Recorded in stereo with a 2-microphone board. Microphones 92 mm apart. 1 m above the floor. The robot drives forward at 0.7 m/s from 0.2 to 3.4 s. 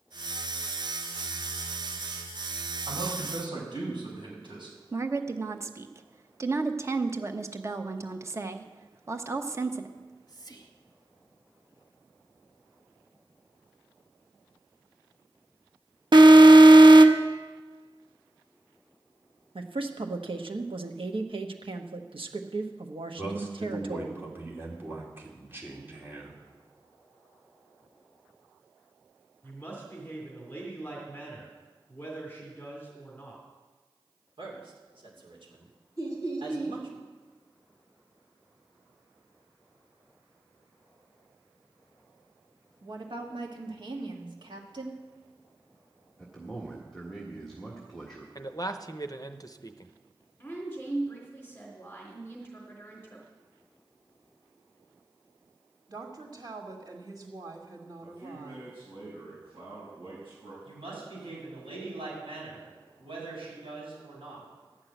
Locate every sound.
2.9 s a man speaking: 55° right (ahead or behind), 5.5 m
4.9 s a woman speaking: 30° right (ahead or behind), 0.8 m
10.0 s whispering: 45° left (ahead or behind), 1.2 m
16.1 s an alarm: 55° right (ahead or behind), 0.6 m
19.6 s a woman speaking: 70° right (ahead or behind), 1.0 m
23.2 s a man speaking: 25° right (ahead or behind), 2.5 m
29.4 s a woman speaking: 20° left (ahead or behind), 3 m
34.4 s a man speaking: 70° right (ahead or behind), 3 m
36.0 s laughter: 40° right (ahead or behind), 5 m
42.8 s a woman speaking: 55° right (ahead or behind), 1.7 m
46.2 s a man speaking: 5° left (ahead or behind), 1.5 m
48.4 s a man speaking: 40° left (ahead or behind), 0.7 m
50.4 s a woman speaking: 20° left (ahead or behind), 4 m
55.9 s a woman speaking: 50° right (ahead or behind), 1.8 m
58.0 s a man speaking: 55° right (ahead or behind), 6.5 m
60.6 s a woman speaking: 70° right (ahead or behind), 6.5 m